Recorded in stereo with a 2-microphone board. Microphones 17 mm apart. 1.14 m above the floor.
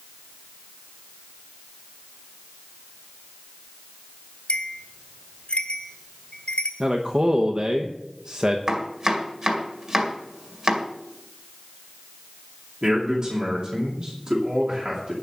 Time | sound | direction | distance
4.5 | a bell | 75° left (ahead or behind) | 1.8 m
6.8 | a man speaking | 45° right (ahead or behind) | 1.0 m
8.7 | chopping | 35° right (ahead or behind) | 2 m
12.8 | a man speaking | 40° right (ahead or behind) | 2.5 m